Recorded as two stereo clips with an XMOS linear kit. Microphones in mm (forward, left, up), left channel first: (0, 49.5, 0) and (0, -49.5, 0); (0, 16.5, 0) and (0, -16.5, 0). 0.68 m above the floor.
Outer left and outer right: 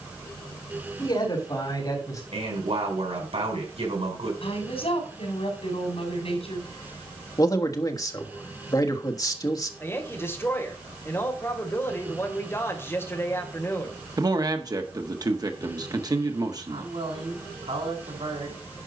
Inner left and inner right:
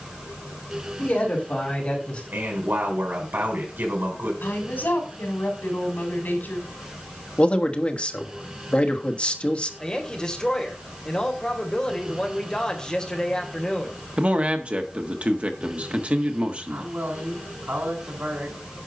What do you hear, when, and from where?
1.0 s a man speaking: 45° left (ahead or behind), 5.5 m; by 2.2 s 35° left (ahead or behind), 5 m
2.3 s a man speaking: 85° right, 4.5 m
4.4 s a woman speaking: 75° left (ahead or behind), 3.5 m
7.4 s a man speaking: 40° left (ahead or behind), 1.4 m
9.8 s a woman speaking: 25° left (ahead or behind), 2.5 m
14.2 s a man speaking: 40° right (ahead or behind), 1.4 m
16.7 s a man speaking: 75° right (ahead or behind), 5.5 m